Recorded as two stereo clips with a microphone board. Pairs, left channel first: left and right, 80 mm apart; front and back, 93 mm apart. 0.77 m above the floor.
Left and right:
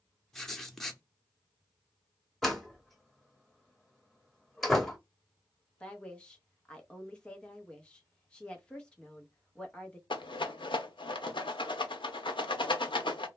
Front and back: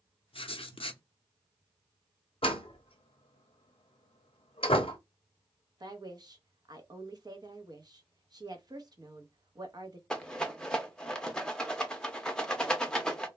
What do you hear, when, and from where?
0.3 s writing: 5° left, 0.5 m
2.4 s a door slam: straight ahead, 0.7 m
5.8 s a woman speaking: 160° left, 0.7 m
10.1 s a rattle: 80° left, 0.5 m